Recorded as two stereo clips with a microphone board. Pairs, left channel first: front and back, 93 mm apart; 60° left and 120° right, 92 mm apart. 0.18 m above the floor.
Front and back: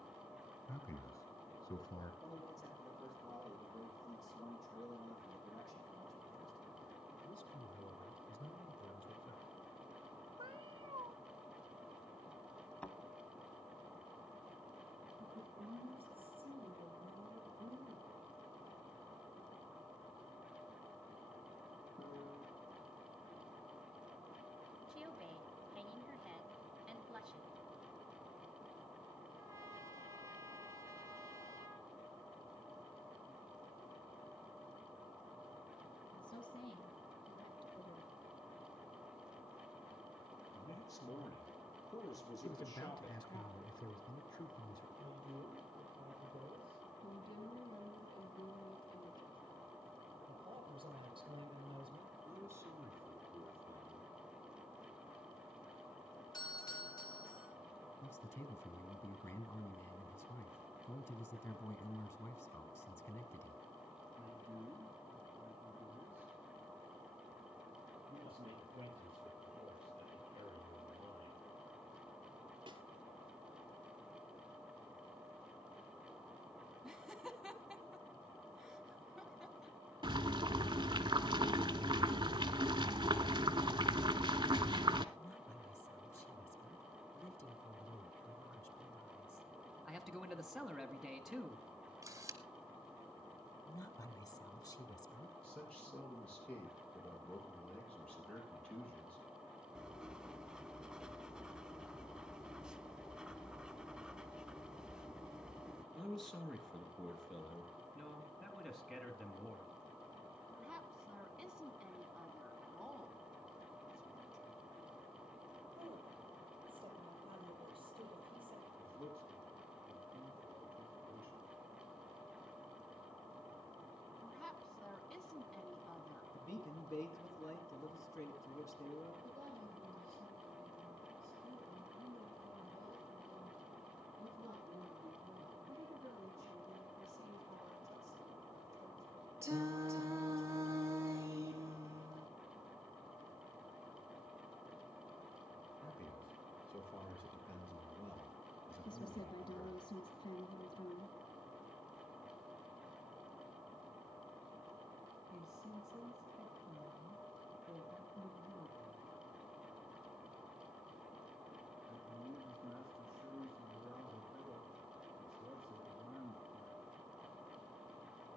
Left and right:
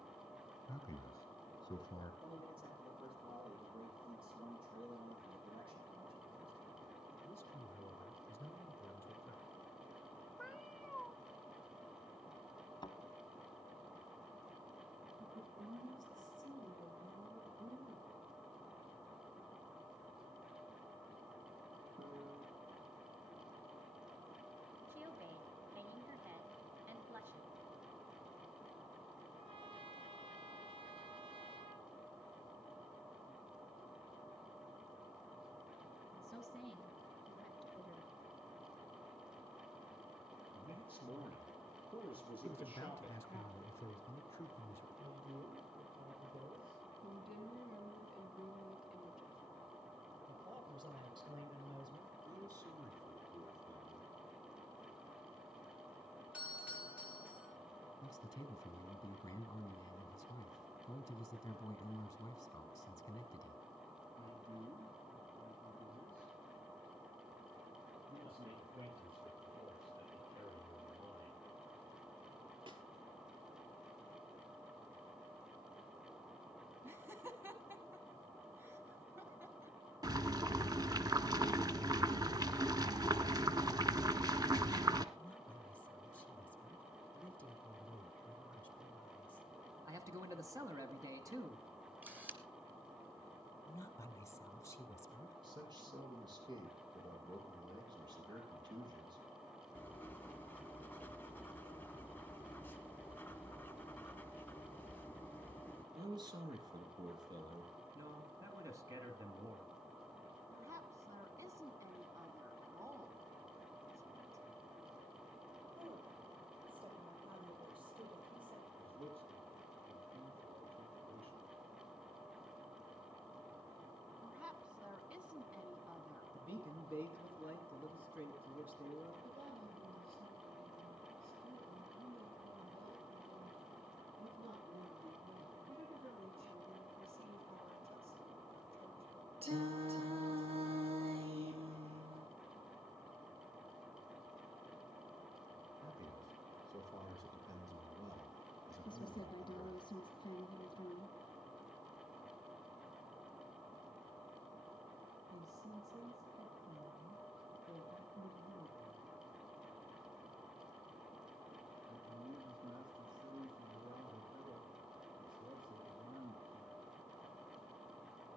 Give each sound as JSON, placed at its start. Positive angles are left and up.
{"t": 0.7, "sound": "a man speaking", "azimuth_deg": 40, "distance_m": 1.7}
{"t": 2.2, "sound": "a man speaking", "azimuth_deg": -90, "distance_m": 7.0}
{"t": 7.2, "sound": "a man speaking", "azimuth_deg": 0, "distance_m": 2.5}
{"t": 10.4, "sound": "a cat meowing", "azimuth_deg": 155, "distance_m": 0.6}
{"t": 12.8, "sound": "a thud", "azimuth_deg": 70, "distance_m": 0.9}
{"t": 15.2, "sound": "a woman speaking", "azimuth_deg": -165, "distance_m": 9.5}
{"t": 22.0, "sound": "a piano", "azimuth_deg": -50, "distance_m": 1.6}
{"t": 24.9, "sound": "a woman speaking", "azimuth_deg": -105, "distance_m": 1.0}
{"t": 29.4, "sound": "a trumpet", "azimuth_deg": -125, "distance_m": 2.5}
{"t": 36.1, "sound": "a woman speaking", "azimuth_deg": -30, "distance_m": 2.5}
{"t": 40.5, "sound": "a man speaking", "azimuth_deg": -50, "distance_m": 3.5}
{"t": 42.4, "sound": "a man speaking", "azimuth_deg": 10, "distance_m": 1.3}
{"t": 45.0, "sound": "a man speaking", "azimuth_deg": -150, "distance_m": 4.0}
{"t": 47.0, "sound": "a woman speaking", "azimuth_deg": -35, "distance_m": 4.0}
{"t": 50.3, "sound": "a man speaking", "azimuth_deg": -160, "distance_m": 3.0}
{"t": 52.2, "sound": "a man speaking", "azimuth_deg": -130, "distance_m": 1.9}
{"t": 56.3, "sound": "a doorbell", "azimuth_deg": -40, "distance_m": 4.5}
{"t": 58.0, "sound": "a man speaking", "azimuth_deg": 35, "distance_m": 1.8}
{"t": 64.1, "sound": "a man speaking", "azimuth_deg": -105, "distance_m": 2.5}
{"t": 68.1, "sound": "a man speaking", "azimuth_deg": -155, "distance_m": 8.5}
{"t": 72.7, "sound": "a snare drum", "azimuth_deg": -150, "distance_m": 1.5}
{"t": 76.8, "sound": "laughter", "azimuth_deg": -100, "distance_m": 1.0}
{"t": 80.0, "sound": "boiling", "azimuth_deg": -160, "distance_m": 0.8}
{"t": 85.2, "sound": "a woman speaking", "azimuth_deg": 20, "distance_m": 1.2}
{"t": 89.8, "sound": "a man speaking", "azimuth_deg": -90, "distance_m": 1.4}
{"t": 92.0, "sound": "a camera shutter", "azimuth_deg": -175, "distance_m": 1.4}
{"t": 93.7, "sound": "a woman speaking", "azimuth_deg": 15, "distance_m": 1.3}
{"t": 95.4, "sound": "a man speaking", "azimuth_deg": -80, "distance_m": 5.5}
{"t": 99.8, "sound": "writing", "azimuth_deg": 105, "distance_m": 0.5}
{"t": 106.0, "sound": "a man speaking", "azimuth_deg": -90, "distance_m": 2.0}
{"t": 108.0, "sound": "a man speaking", "azimuth_deg": -85, "distance_m": 1.6}
{"t": 110.5, "sound": "a woman speaking", "azimuth_deg": -100, "distance_m": 1.6}
{"t": 115.8, "sound": "a woman speaking", "azimuth_deg": -150, "distance_m": 6.0}
{"t": 118.8, "sound": "a man speaking", "azimuth_deg": -115, "distance_m": 5.5}
{"t": 124.2, "sound": "a woman speaking", "azimuth_deg": -75, "distance_m": 1.0}
{"t": 126.3, "sound": "a man speaking", "azimuth_deg": -50, "distance_m": 2.5}
{"t": 129.2, "sound": "a woman speaking", "azimuth_deg": -120, "distance_m": 6.0}
{"t": 135.7, "sound": "a woman speaking", "azimuth_deg": -120, "distance_m": 9.5}
{"t": 139.4, "sound": "singing", "azimuth_deg": -120, "distance_m": 1.8}
{"t": 145.8, "sound": "a man speaking", "azimuth_deg": -65, "distance_m": 4.0}
{"t": 148.8, "sound": "a woman speaking", "azimuth_deg": 30, "distance_m": 2.5}
{"t": 155.3, "sound": "a woman speaking", "azimuth_deg": -95, "distance_m": 1.5}
{"t": 161.9, "sound": "a man speaking", "azimuth_deg": -100, "distance_m": 2.0}